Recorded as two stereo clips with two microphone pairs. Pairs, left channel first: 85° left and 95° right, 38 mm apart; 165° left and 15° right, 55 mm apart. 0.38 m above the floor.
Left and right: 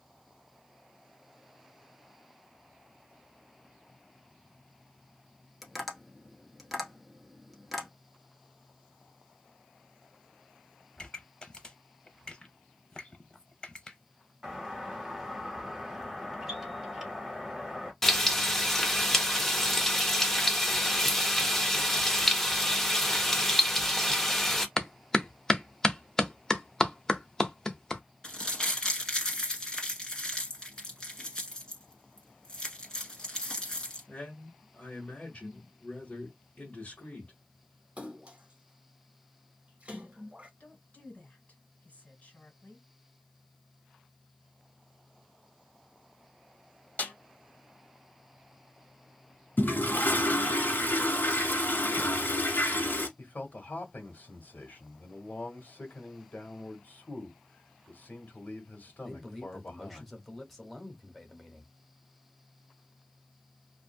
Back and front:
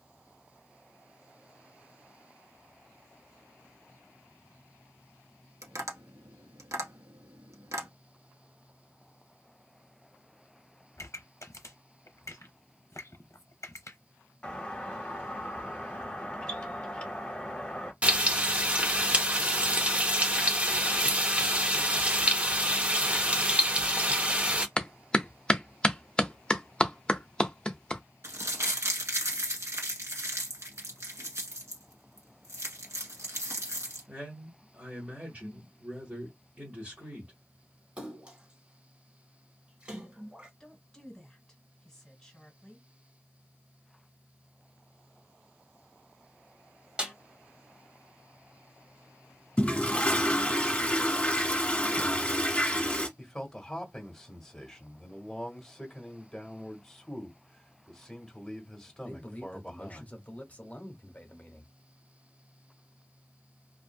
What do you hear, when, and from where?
5.6 s tapping: 5° right, 1.1 m
11.0 s a pop: 150° left, 0.6 m
14.4 s a doorbell: 165° right, 1.2 m
18.0 s frying: 10° left, 0.6 m
24.8 s a clap: 135° left, 0.6 m
28.2 s crumpling: 15° left, 1.3 m
34.1 s a man speaking: 40° left, 1.6 m
38.0 s a splash: 70° right, 1.4 m
40.6 s a woman speaking: 90° left, 1.9 m
47.0 s a snare drum: 60° left, 1.6 m
49.6 s a toilet flushing: 100° left, 1.2 m
53.2 s a man speaking: 85° left, 1.3 m
59.0 s a man speaking: 170° left, 1.0 m